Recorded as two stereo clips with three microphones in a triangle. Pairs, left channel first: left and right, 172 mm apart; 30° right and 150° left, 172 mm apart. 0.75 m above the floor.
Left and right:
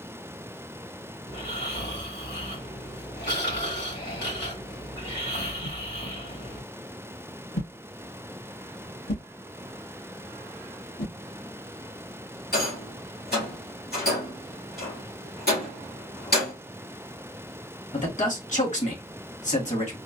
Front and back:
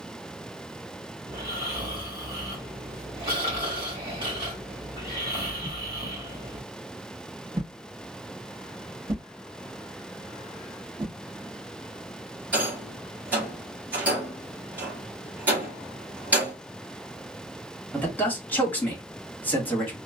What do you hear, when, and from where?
1.3 s snoring: 90° left, 2.5 m
5.6 s a whoosh: 80° left, 1.7 m
12.5 s a rattle: 70° left, 2.5 m
17.9 s a man speaking: 50° left, 1.4 m